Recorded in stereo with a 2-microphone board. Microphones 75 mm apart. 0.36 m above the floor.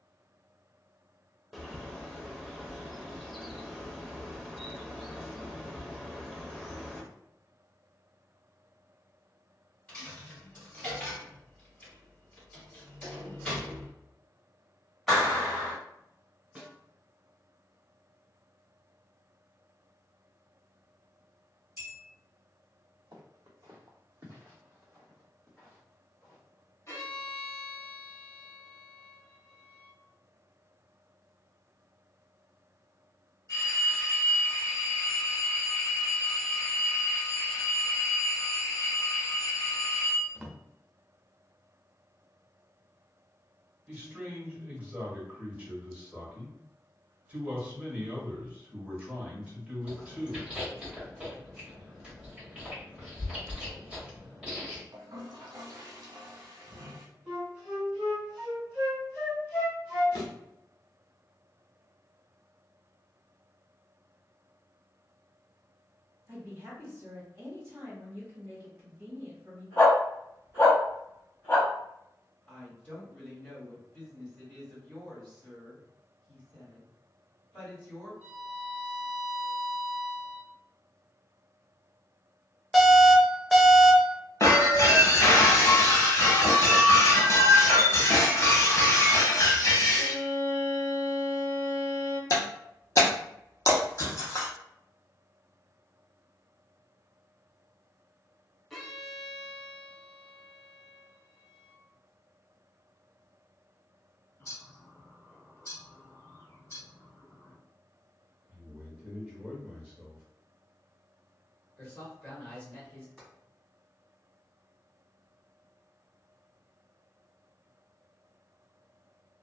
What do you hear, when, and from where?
1.5 s a bird: centre (ahead or behind), 0.5 m
9.9 s a dropped coin: 15° left (ahead or behind), 1.8 m
15.1 s a clap: 10° left (ahead or behind), 1.6 m
16.6 s a snare drum: 15° right (ahead or behind), 1.0 m
21.8 s a clink: 20° right (ahead or behind), 1.2 m
23.1 s footsteps: 55° right (ahead or behind), 1.3 m; by 26.8 s 15° left (ahead or behind), 1.8 m
26.9 s a violin: 40° left (ahead or behind), 1.1 m
33.5 s a phone ringing: 50° left (ahead or behind), 0.9 m
40.4 s a drawer: 10° right (ahead or behind), 0.5 m
43.9 s a man speaking: 20° right (ahead or behind), 1.0 m
49.9 s chewing: 10° right (ahead or behind), 1.5 m
54.9 s a toilet flushing: 70° right (ahead or behind), 0.9 m
57.3 s a flute: 5° left (ahead or behind), 1.7 m
60.1 s a thud: 65° left (ahead or behind), 0.9 m
66.3 s a woman speaking: 35° right (ahead or behind), 1.9 m
69.8 s a dog barking: 30° left (ahead or behind), 1.0 m
72.5 s a woman speaking: 25° left (ahead or behind), 1.8 m
78.2 s a violin: 45° left (ahead or behind), 0.9 m
82.7 s an alarm: centre (ahead or behind), 0.7 m
84.4 s breaking glass: 45° left (ahead or behind), 0.8 m
90.0 s a violin: 70° left (ahead or behind), 0.7 m
92.3 s breaking glass: 45° left (ahead or behind), 0.9 m
98.7 s a violin: centre (ahead or behind), 1.1 m
104.4 s a bird: 45° left (ahead or behind), 0.6 m
108.5 s a man speaking: 20° right (ahead or behind), 1.2 m
111.8 s a man speaking: 25° left (ahead or behind), 1.2 m
113.2 s tapping: 5° left (ahead or behind), 1.4 m